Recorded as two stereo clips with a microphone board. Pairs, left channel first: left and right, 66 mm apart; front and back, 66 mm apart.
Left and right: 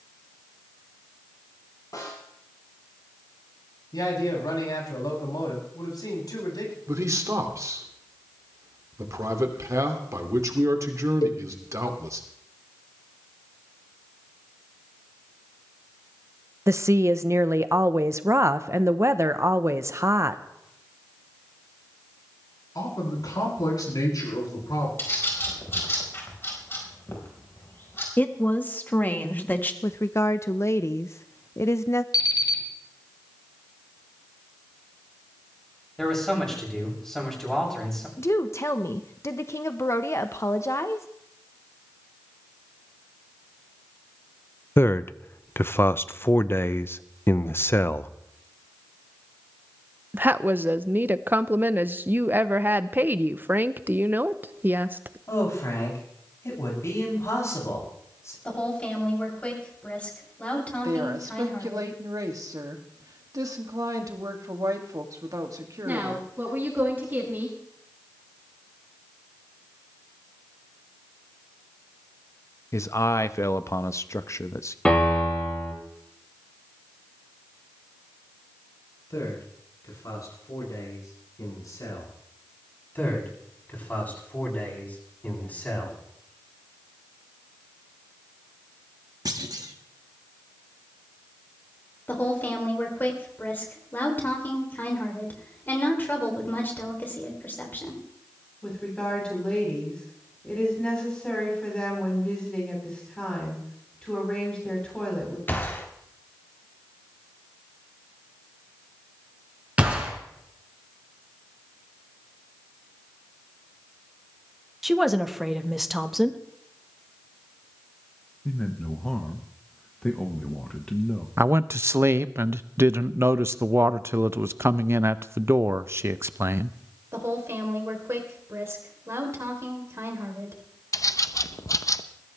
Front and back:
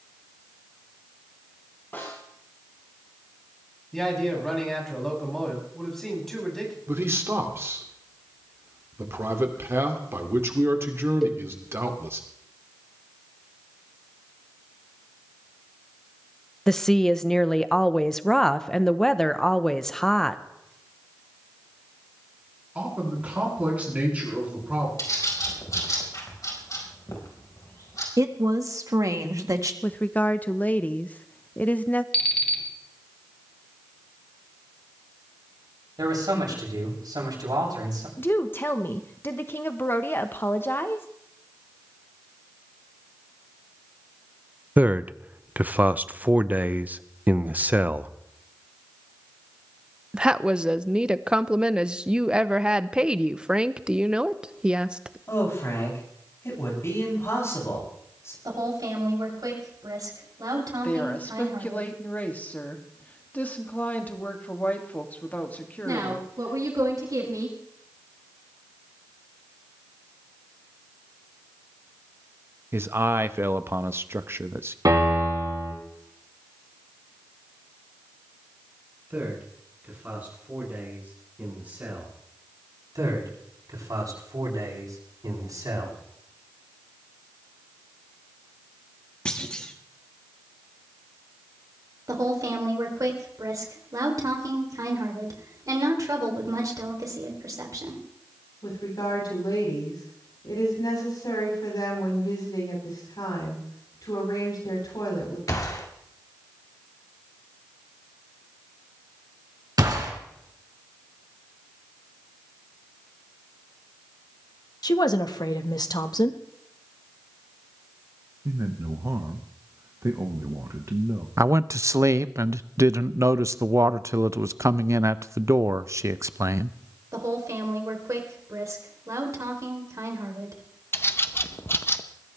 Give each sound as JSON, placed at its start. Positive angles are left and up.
{"t": 1.9, "sound": "a snare drum", "azimuth_deg": 60, "distance_m": 9.0}
{"t": 3.9, "sound": "a man speaking", "azimuth_deg": 85, "distance_m": 7.0}
{"t": 6.9, "sound": "a man speaking", "azimuth_deg": -125, "distance_m": 2.5}
{"t": 11.2, "sound": "a cowbell", "azimuth_deg": 90, "distance_m": 1.4}
{"t": 16.7, "sound": "a woman speaking", "azimuth_deg": -80, "distance_m": 0.8}
{"t": 22.8, "sound": "a man speaking", "azimuth_deg": 115, "distance_m": 9.0}
{"t": 25.0, "sound": "a bird", "azimuth_deg": 40, "distance_m": 4.5}
{"t": 28.2, "sound": "a woman speaking", "azimuth_deg": 150, "distance_m": 1.6}
{"t": 29.8, "sound": "a woman speaking", "azimuth_deg": 60, "distance_m": 0.8}
{"t": 32.1, "sound": "an alarm clock", "azimuth_deg": 70, "distance_m": 3.0}
{"t": 36.0, "sound": "a man speaking", "azimuth_deg": 175, "distance_m": 7.0}
{"t": 38.2, "sound": "a woman speaking", "azimuth_deg": 55, "distance_m": 1.0}
{"t": 44.8, "sound": "a man speaking", "azimuth_deg": 130, "distance_m": 0.6}
{"t": 50.1, "sound": "a woman speaking", "azimuth_deg": -115, "distance_m": 0.6}
{"t": 55.3, "sound": "a man speaking", "azimuth_deg": 50, "distance_m": 7.5}
{"t": 58.5, "sound": "a woman speaking", "azimuth_deg": 160, "distance_m": 7.0}
{"t": 60.8, "sound": "a woman speaking", "azimuth_deg": -65, "distance_m": 2.5}
{"t": 65.8, "sound": "a woman speaking", "azimuth_deg": -150, "distance_m": 7.0}
{"t": 72.7, "sound": "a man speaking", "azimuth_deg": 130, "distance_m": 0.8}
{"t": 74.8, "sound": "a piano", "azimuth_deg": 165, "distance_m": 7.5}
{"t": 79.1, "sound": "a man speaking", "azimuth_deg": 115, "distance_m": 9.0}
{"t": 83.0, "sound": "a man speaking", "azimuth_deg": 155, "distance_m": 8.0}
{"t": 89.2, "sound": "a clunk", "azimuth_deg": -75, "distance_m": 1.7}
{"t": 92.1, "sound": "a woman speaking", "azimuth_deg": 150, "distance_m": 3.0}
{"t": 98.6, "sound": "a woman speaking", "azimuth_deg": 15, "distance_m": 9.0}
{"t": 105.5, "sound": "a gunshot", "azimuth_deg": 30, "distance_m": 2.5}
{"t": 109.8, "sound": "a gunshot", "azimuth_deg": -160, "distance_m": 4.0}
{"t": 114.8, "sound": "a woman speaking", "azimuth_deg": -5, "distance_m": 1.3}
{"t": 118.5, "sound": "a man speaking", "azimuth_deg": 165, "distance_m": 1.2}
{"t": 121.4, "sound": "a man speaking", "azimuth_deg": -135, "distance_m": 0.6}
{"t": 127.1, "sound": "a woman speaking", "azimuth_deg": -135, "distance_m": 3.5}
{"t": 130.9, "sound": "a bird", "azimuth_deg": 55, "distance_m": 0.7}